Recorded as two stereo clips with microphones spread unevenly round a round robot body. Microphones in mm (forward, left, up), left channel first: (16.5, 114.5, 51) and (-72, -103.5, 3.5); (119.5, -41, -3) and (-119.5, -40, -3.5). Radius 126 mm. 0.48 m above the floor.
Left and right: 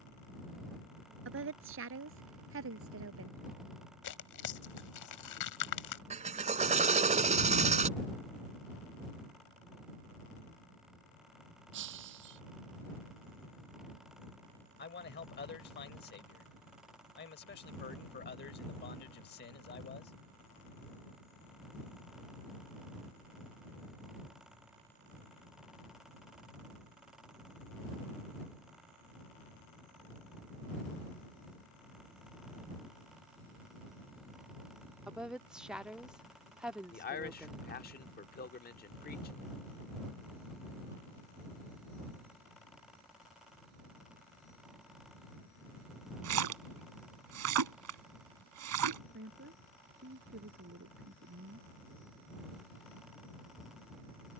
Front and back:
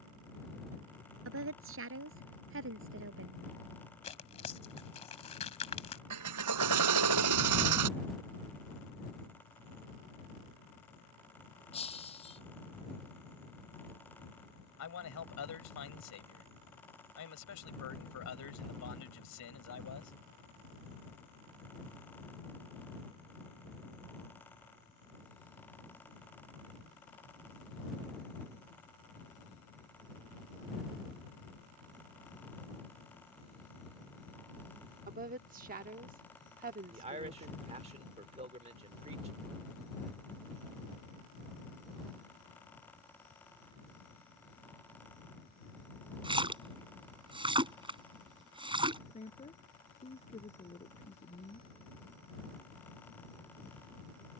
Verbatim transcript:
Above its shadows, heaven stood open. I want to help others find the Savior. I am especially burdened for others in the bondage of sin as I was. Above its shadows, heaven's the Irish open. Passion for pilgrimage and preaching. Grandpa, please give us a little piece of me.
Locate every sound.
1.2 s a woman speaking: 145° right; by 3.4 s 140° right
4.0 s tearing paper: 65° left
6.1 s a drill: 175° right
11.7 s breaking glass: 65° right
14.8 s a man speaking: 15° left
35.1 s a woman speaking: straight behind
36.9 s a man speaking: 120° left
46.2 s a splash: 110° right
49.1 s a woman speaking: 65° right